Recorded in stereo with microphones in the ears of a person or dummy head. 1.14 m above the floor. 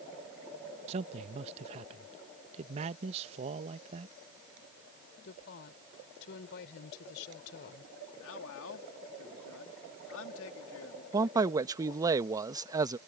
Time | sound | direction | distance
0.9 | a man speaking | 40° right (ahead or behind) | ?
5.2 | a woman speaking | 60° left (ahead or behind) | ?
8.2 | a man speaking | 70° left (ahead or behind) | ?
11.1 | a man speaking | 30° right (ahead or behind) | ?